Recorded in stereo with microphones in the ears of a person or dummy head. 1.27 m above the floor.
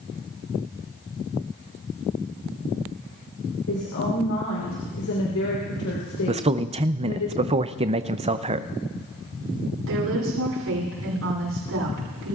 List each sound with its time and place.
3.7 s a woman speaking: 80° left, 4 m
6.3 s a man speaking: 30° right (ahead or behind), 0.5 m
9.9 s a woman speaking: 80° right, 9.5 m